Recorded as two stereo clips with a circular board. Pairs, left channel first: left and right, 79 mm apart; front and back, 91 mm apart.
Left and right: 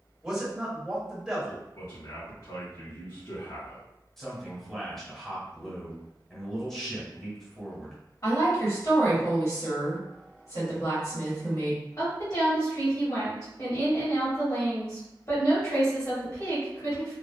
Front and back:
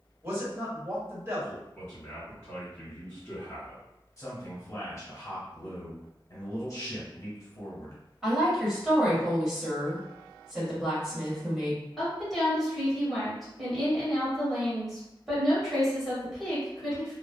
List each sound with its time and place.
0.2 s a man speaking: 165° right, 1.4 m
1.8 s a man speaking: 75° left, 1.8 m
4.2 s a man speaking: 10° left, 1.1 m
8.2 s a woman speaking: 100° left, 1.5 m
12.0 s a woman speaking: 90° left, 1.4 m